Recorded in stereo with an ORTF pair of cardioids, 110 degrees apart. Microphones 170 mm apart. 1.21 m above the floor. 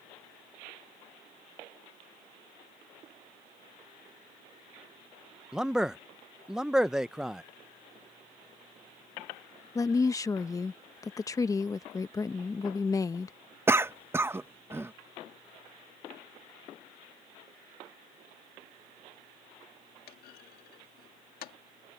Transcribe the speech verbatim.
Lumber! Lumber, they cried. Let me assure you that the treaty with Great Britain will be made.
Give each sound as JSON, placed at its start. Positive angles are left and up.
{"t": 5.5, "sound": "a man speaking", "azimuth_deg": -5}
{"t": 9.8, "sound": "a woman speaking", "azimuth_deg": 20}
{"t": 13.7, "sound": "a cough", "azimuth_deg": -15}
{"t": 20.1, "sound": "a clunk", "azimuth_deg": 65}